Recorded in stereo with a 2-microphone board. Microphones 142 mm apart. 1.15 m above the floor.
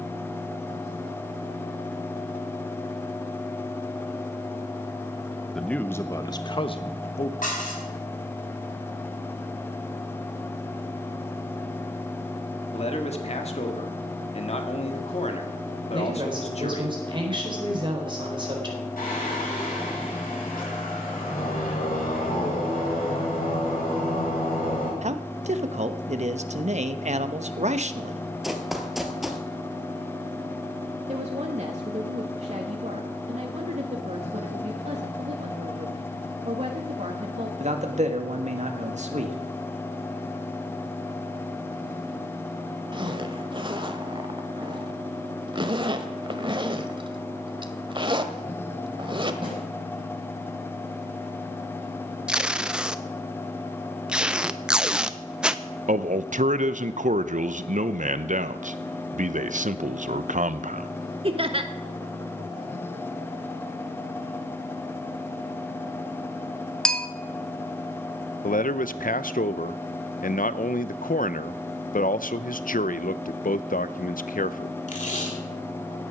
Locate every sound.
5.5 s a man speaking: 5° left (ahead or behind), 1.0 m; by 7.3 s 50° left (ahead or behind), 1.5 m
7.4 s dishes clattering: 70° left (ahead or behind), 5 m
12.7 s a man speaking: 50° left (ahead or behind), 2 m
15.9 s a woman speaking: 35° right (ahead or behind), 4 m
19.0 s singing: 85° left, 8 m
25.0 s a man speaking: 55° right (ahead or behind), 1.0 m
28.4 s running footsteps: centre (ahead or behind), 1.5 m
31.1 s a woman speaking: 50° right (ahead or behind), 1.4 m
37.6 s a man speaking: 55° right (ahead or behind), 1.9 m
42.9 s a zipper: 35° right (ahead or behind), 1.3 m
49.4 s a snare drum: 35° right (ahead or behind), 8 m
52.3 s tape being pulled: 5° right (ahead or behind), 0.6 m
55.9 s a man speaking: 60° right (ahead or behind), 0.7 m
61.2 s laughter: 40° right (ahead or behind), 1.3 m
66.8 s a bell: 5° left (ahead or behind), 0.9 m
68.4 s a man speaking: 75° left (ahead or behind), 0.7 m
74.9 s tape being pulled: 60° left (ahead or behind), 3 m